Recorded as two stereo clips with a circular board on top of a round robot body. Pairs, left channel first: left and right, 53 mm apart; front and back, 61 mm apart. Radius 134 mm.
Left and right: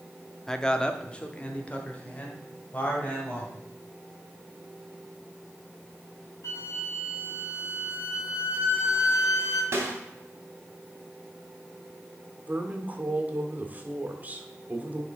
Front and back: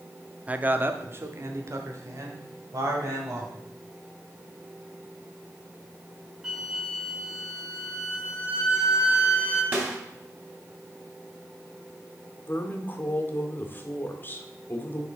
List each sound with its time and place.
0.5 s a man speaking: 155° left, 0.8 m; by 3.5 s 150° left, 3 m
6.4 s a flute: 100° left, 3.5 m
9.7 s a snare drum: 125° right, 2.5 m
12.5 s a woman speaking: 45° right, 1.7 m